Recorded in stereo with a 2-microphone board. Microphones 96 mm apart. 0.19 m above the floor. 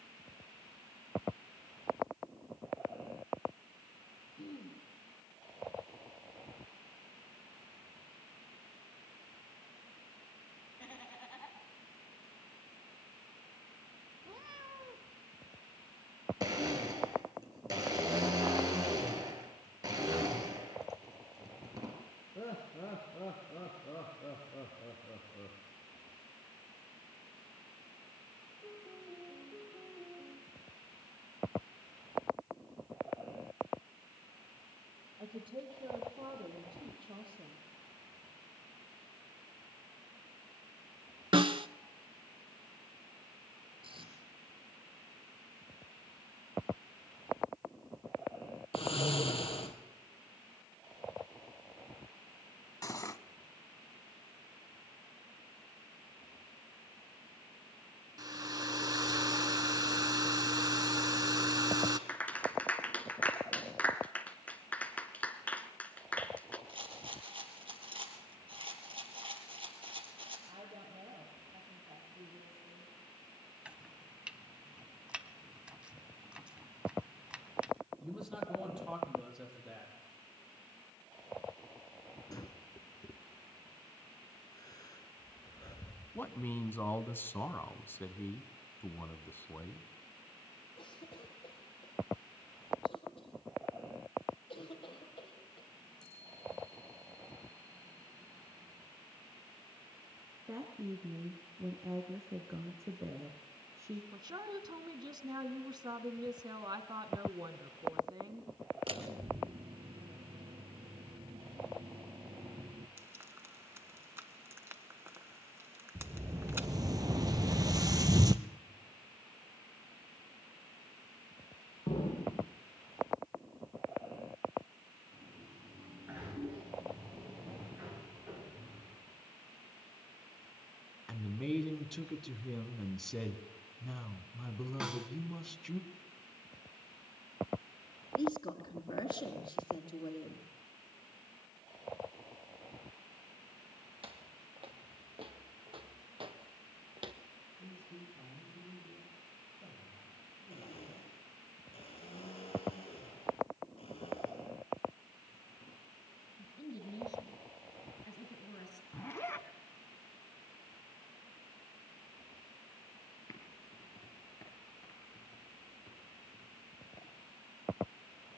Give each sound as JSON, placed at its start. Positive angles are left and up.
{"t": 4.4, "sound": "throat clearing", "side_deg": 65, "distance_m": 5.5}
{"t": 10.8, "sound": "laughter", "side_deg": 20, "distance_m": 2.0}
{"t": 14.2, "sound": "a cat meowing", "side_deg": -55, "distance_m": 2.5}
{"t": 16.4, "sound": "a blender", "side_deg": -40, "distance_m": 4.0}
{"t": 22.4, "sound": "laughter", "side_deg": 30, "distance_m": 3.5}
{"t": 28.6, "sound": "a piano", "side_deg": -5, "distance_m": 4.5}
{"t": 35.2, "sound": "a woman speaking", "side_deg": -55, "distance_m": 5.0}
{"t": 41.3, "sound": "a snare drum", "side_deg": -65, "distance_m": 0.7}
{"t": 43.8, "sound": "tape being pulled", "side_deg": -65, "distance_m": 6.0}
{"t": 48.7, "sound": "snoring", "side_deg": 80, "distance_m": 2.5}
{"t": 52.8, "sound": "cutlery clinking", "side_deg": 35, "distance_m": 0.7}
{"t": 58.2, "sound": "a hair dryer", "side_deg": -40, "distance_m": 1.4}
{"t": 62.1, "sound": "a clap", "side_deg": 15, "distance_m": 1.7}
{"t": 66.7, "sound": "a rattle", "side_deg": -65, "distance_m": 3.5}
{"t": 70.5, "sound": "a woman speaking", "side_deg": -75, "distance_m": 5.0}
{"t": 73.7, "sound": "chopping", "side_deg": -10, "distance_m": 1.0}
{"t": 78.0, "sound": "a man speaking", "side_deg": -10, "distance_m": 6.5}
{"t": 82.3, "sound": "breathing", "side_deg": 45, "distance_m": 1.4}
{"t": 86.2, "sound": "a man speaking", "side_deg": 25, "distance_m": 1.2}
{"t": 90.8, "sound": "a cough", "side_deg": 70, "distance_m": 6.0}
{"t": 95.8, "sound": "a chime", "side_deg": 5, "distance_m": 5.5}
{"t": 100.5, "sound": "a woman speaking", "side_deg": -30, "distance_m": 2.0}
{"t": 104.1, "sound": "a woman speaking", "side_deg": -45, "distance_m": 2.0}
{"t": 108.9, "sound": "a door slam", "side_deg": -70, "distance_m": 2.5}
{"t": 113.0, "sound": "frying", "side_deg": -25, "distance_m": 1.4}
{"t": 116.0, "sound": "an explosion", "side_deg": -45, "distance_m": 1.0}
{"t": 121.9, "sound": "an explosion", "side_deg": 75, "distance_m": 4.5}
{"t": 125.1, "sound": "a sliding door", "side_deg": -25, "distance_m": 10.0}
{"t": 131.1, "sound": "a man speaking", "side_deg": 5, "distance_m": 2.0}
{"t": 134.8, "sound": "a snare drum", "side_deg": -10, "distance_m": 1.6}
{"t": 138.2, "sound": "a woman speaking", "side_deg": 55, "distance_m": 3.0}
{"t": 144.0, "sound": "footsteps", "side_deg": -70, "distance_m": 3.5}
{"t": 147.6, "sound": "a man speaking", "side_deg": -25, "distance_m": 8.0}
{"t": 150.5, "sound": "a blender", "side_deg": 80, "distance_m": 8.0}
{"t": 156.4, "sound": "a woman speaking", "side_deg": 45, "distance_m": 3.0}
{"t": 158.9, "sound": "a zipper", "side_deg": 30, "distance_m": 1.2}
{"t": 163.3, "sound": "typing on a keyboard", "side_deg": 40, "distance_m": 4.0}